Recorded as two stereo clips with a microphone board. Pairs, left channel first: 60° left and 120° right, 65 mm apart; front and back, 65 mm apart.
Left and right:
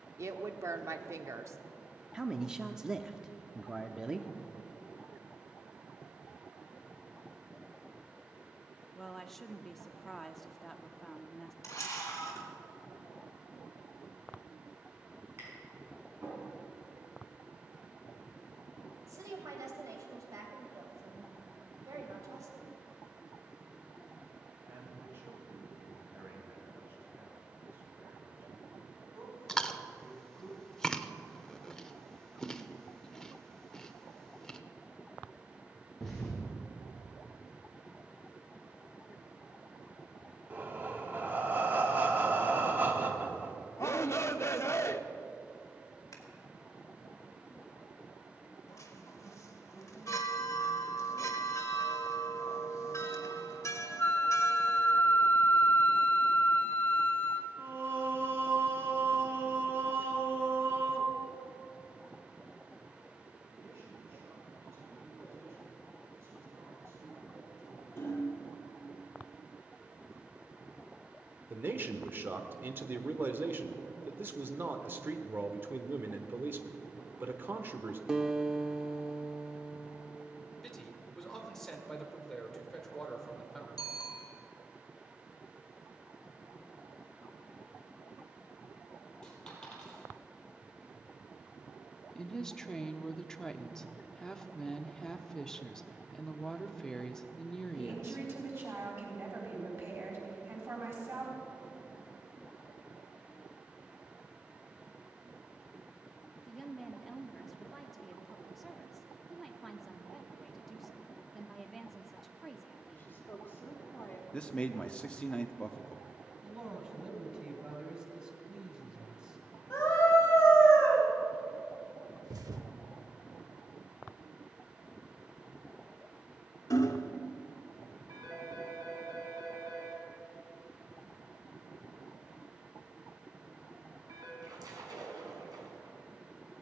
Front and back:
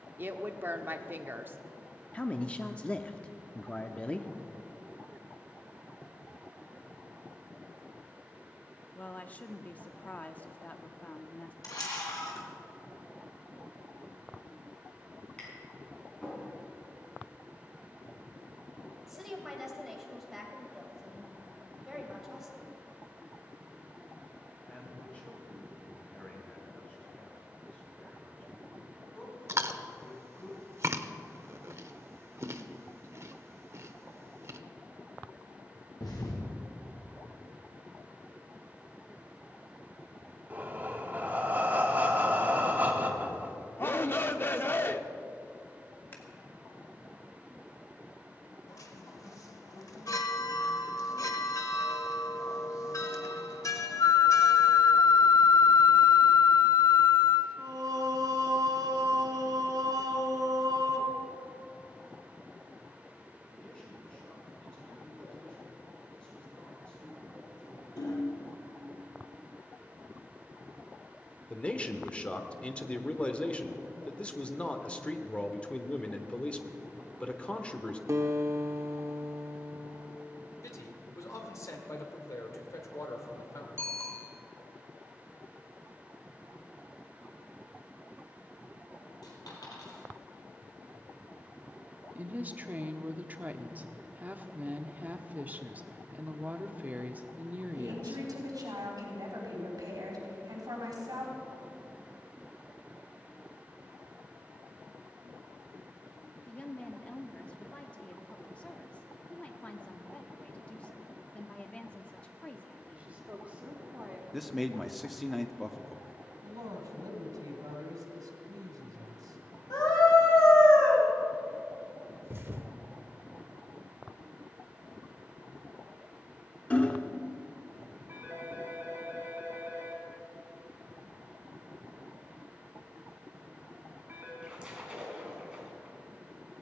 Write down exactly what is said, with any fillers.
It would burn my fingers. How many shots left? Inquired Billy. Well, I shouldn't be surprised if that were found necessary. The city of my destination was back in the hills and very much asleep. And the children carrying that touched The nation was shocked into the realization that this was not a street brawl between women and policemen, but a controversy. Bitty was often sent by the bricklayer to fetch water from a fountain. In his train were the Tritons, half men, half fishes, and the water fairies, the Nereids. The injury to the child can never be repaired, and for myself, the young man in Elmhurst would like to be of public service. He might find some better way to do so than by advancing such crazy ideas. She spoke so quietly. This made my sixty-ninth buffalo. Large liberty, Butters. This pleases us.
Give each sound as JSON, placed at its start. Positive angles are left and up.
{"t": 0.2, "sound": "a woman speaking", "azimuth_deg": -135, "distance_m": 1.0}
{"t": 2.1, "sound": "a man speaking", "azimuth_deg": -50, "distance_m": 0.7}
{"t": 8.9, "sound": "a woman speaking", "azimuth_deg": -20, "distance_m": 0.6}
{"t": 11.6, "sound": "a camera shutter", "azimuth_deg": 20, "distance_m": 4.0}
{"t": 15.4, "sound": "tapping", "azimuth_deg": -75, "distance_m": 6.0}
{"t": 19.1, "sound": "a woman speaking", "azimuth_deg": -95, "distance_m": 3.0}
{"t": 24.6, "sound": "a man speaking", "azimuth_deg": -70, "distance_m": 4.0}
{"t": 29.5, "sound": "chewing", "azimuth_deg": 140, "distance_m": 0.8}
{"t": 36.0, "sound": "a thud", "azimuth_deg": -25, "distance_m": 4.0}
{"t": 40.5, "sound": "breathing", "azimuth_deg": -150, "distance_m": 1.4}
{"t": 43.8, "sound": "a shout", "azimuth_deg": 40, "distance_m": 0.9}
{"t": 46.1, "sound": "scissors", "azimuth_deg": 45, "distance_m": 2.5}
{"t": 48.7, "sound": "a chime", "azimuth_deg": 25, "distance_m": 1.4}
{"t": 54.0, "sound": "a flute", "azimuth_deg": 0, "distance_m": 0.5}
{"t": 57.6, "sound": "singing", "azimuth_deg": 180, "distance_m": 1.8}
{"t": 63.5, "sound": "a man speaking", "azimuth_deg": -75, "distance_m": 6.0}
{"t": 68.0, "sound": "hammering", "azimuth_deg": 10, "distance_m": 3.5}
{"t": 71.5, "sound": "a man speaking", "azimuth_deg": -70, "distance_m": 1.3}
{"t": 78.1, "sound": "a guitar", "azimuth_deg": 160, "distance_m": 1.0}
{"t": 80.6, "sound": "a man speaking", "azimuth_deg": -20, "distance_m": 2.0}
{"t": 83.8, "sound": "a bicycle bell", "azimuth_deg": 50, "distance_m": 3.0}
{"t": 89.2, "sound": "a dropped coin", "azimuth_deg": -20, "distance_m": 4.0}
{"t": 92.2, "sound": "a woman speaking", "azimuth_deg": 135, "distance_m": 0.9}
{"t": 97.8, "sound": "a woman speaking", "azimuth_deg": -170, "distance_m": 4.5}
{"t": 106.3, "sound": "a woman speaking", "azimuth_deg": -30, "distance_m": 1.0}
{"t": 113.0, "sound": "a woman speaking", "azimuth_deg": 115, "distance_m": 1.4}
{"t": 114.3, "sound": "a man speaking", "azimuth_deg": 90, "distance_m": 0.6}
{"t": 116.4, "sound": "a man speaking", "azimuth_deg": 165, "distance_m": 3.0}
{"t": 119.7, "sound": "a scream", "azimuth_deg": 5, "distance_m": 3.5}
{"t": 122.2, "sound": "a thud", "azimuth_deg": -130, "distance_m": 0.8}
{"t": 126.7, "sound": "hammering", "azimuth_deg": 65, "distance_m": 0.7}
{"t": 128.1, "sound": "a phone ringing", "azimuth_deg": -125, "distance_m": 3.0}
{"t": 134.4, "sound": "a splash", "azimuth_deg": -105, "distance_m": 3.0}